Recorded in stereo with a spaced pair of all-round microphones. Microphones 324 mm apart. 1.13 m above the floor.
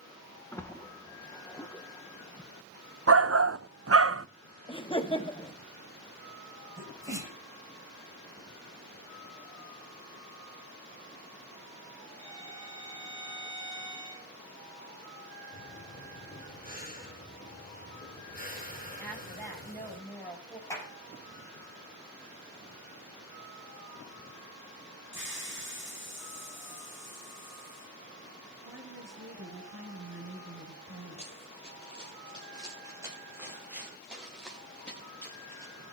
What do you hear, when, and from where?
0.5 s a splash: 10° left (ahead or behind), 1.2 m
3.1 s a shout: 45° right (ahead or behind), 0.7 m
4.7 s laughter: 15° left (ahead or behind), 1.8 m
6.8 s a sneeze: 10° right (ahead or behind), 8.5 m
12.2 s a violin: 55° right (ahead or behind), 2.5 m
15.5 s breathing: 25° left (ahead or behind), 3.5 m
19.0 s a woman speaking: 5° left (ahead or behind), 7 m
20.7 s a clap: 10° left (ahead or behind), 6.5 m
25.1 s a hiss: 35° right (ahead or behind), 8 m
28.6 s a woman speaking: 45° right (ahead or behind), 8 m
31.2 s running footsteps: 20° right (ahead or behind), 9 m; by 35.7 s 10° left (ahead or behind), 7 m